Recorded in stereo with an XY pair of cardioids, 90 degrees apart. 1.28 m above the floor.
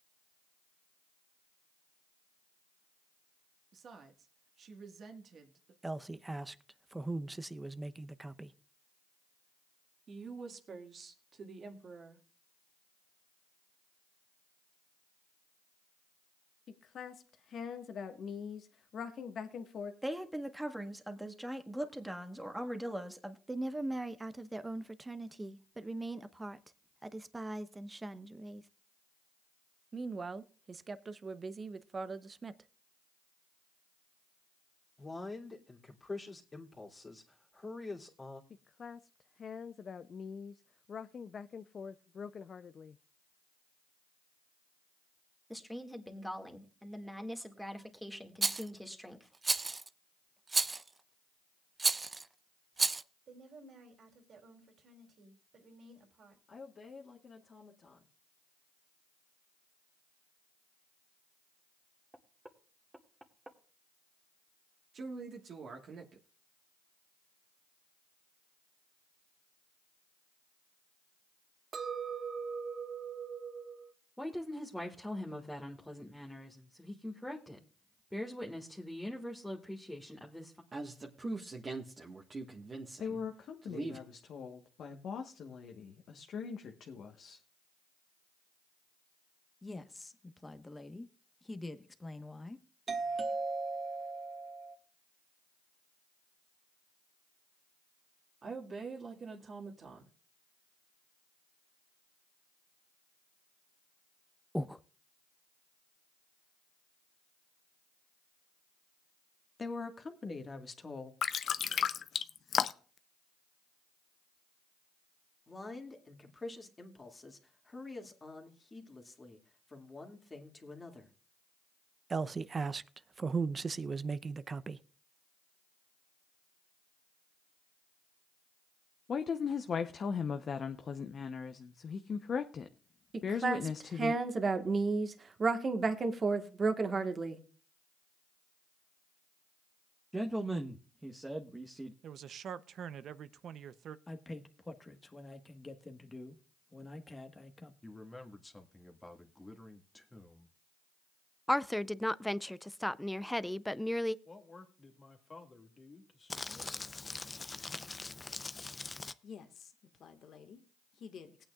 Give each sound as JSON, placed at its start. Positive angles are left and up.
{"t": 3.7, "sound": "a woman speaking", "azimuth_deg": -60, "distance_m": 1.6}
{"t": 5.8, "sound": "a man speaking", "azimuth_deg": -15, "distance_m": 0.7}
{"t": 10.1, "sound": "a woman speaking", "azimuth_deg": -55, "distance_m": 2.0}
{"t": 16.7, "sound": "a woman speaking", "azimuth_deg": 60, "distance_m": 1.5}
{"t": 20.0, "sound": "a woman speaking", "azimuth_deg": -10, "distance_m": 1.6}
{"t": 23.5, "sound": "a woman speaking", "azimuth_deg": -20, "distance_m": 0.9}
{"t": 29.9, "sound": "a woman speaking", "azimuth_deg": -35, "distance_m": 0.8}
{"t": 35.0, "sound": "a man speaking", "azimuth_deg": 25, "distance_m": 3.0}
{"t": 38.5, "sound": "a woman speaking", "azimuth_deg": 50, "distance_m": 0.5}
{"t": 45.5, "sound": "a woman speaking", "azimuth_deg": 0, "distance_m": 2.0}
{"t": 48.4, "sound": "a rattle", "azimuth_deg": -25, "distance_m": 0.6}
{"t": 53.3, "sound": "a woman speaking", "azimuth_deg": -65, "distance_m": 3.0}
{"t": 56.5, "sound": "a woman speaking", "azimuth_deg": 45, "distance_m": 2.0}
{"t": 62.1, "sound": "knocking", "azimuth_deg": -10, "distance_m": 2.0}
{"t": 64.9, "sound": "a man speaking", "azimuth_deg": -60, "distance_m": 1.5}
{"t": 71.7, "sound": "a clink", "azimuth_deg": -45, "distance_m": 1.0}
{"t": 74.2, "sound": "a woman speaking", "azimuth_deg": 5, "distance_m": 1.7}
{"t": 80.7, "sound": "a man speaking", "azimuth_deg": -35, "distance_m": 1.5}
{"t": 83.0, "sound": "a woman speaking", "azimuth_deg": 70, "distance_m": 1.2}
{"t": 89.6, "sound": "a woman speaking", "azimuth_deg": 20, "distance_m": 1.2}
{"t": 92.9, "sound": "a doorbell", "azimuth_deg": -45, "distance_m": 1.7}
{"t": 98.4, "sound": "a woman speaking", "azimuth_deg": -50, "distance_m": 2.0}
{"t": 104.5, "sound": "breathing", "azimuth_deg": 5, "distance_m": 0.7}
{"t": 109.6, "sound": "a woman speaking", "azimuth_deg": 30, "distance_m": 1.7}
{"t": 111.2, "sound": "dripping", "azimuth_deg": 60, "distance_m": 0.6}
{"t": 115.5, "sound": "a man speaking", "azimuth_deg": 25, "distance_m": 2.5}
{"t": 122.1, "sound": "a man speaking", "azimuth_deg": -40, "distance_m": 0.6}
{"t": 129.1, "sound": "a woman speaking", "azimuth_deg": 50, "distance_m": 0.8}
{"t": 133.1, "sound": "a woman speaking", "azimuth_deg": -40, "distance_m": 1.4}
{"t": 140.1, "sound": "a man speaking", "azimuth_deg": -15, "distance_m": 1.1}
{"t": 142.0, "sound": "a man speaking", "azimuth_deg": -70, "distance_m": 0.7}
{"t": 144.1, "sound": "a man speaking", "azimuth_deg": 20, "distance_m": 1.4}
{"t": 147.8, "sound": "a man speaking", "azimuth_deg": 10, "distance_m": 1.9}
{"t": 151.5, "sound": "a woman speaking", "azimuth_deg": 5, "distance_m": 0.5}
{"t": 154.2, "sound": "a man speaking", "azimuth_deg": 35, "distance_m": 2.5}
{"t": 156.3, "sound": "crumpling", "azimuth_deg": 25, "distance_m": 0.6}
{"t": 159.2, "sound": "a woman speaking", "azimuth_deg": 65, "distance_m": 1.6}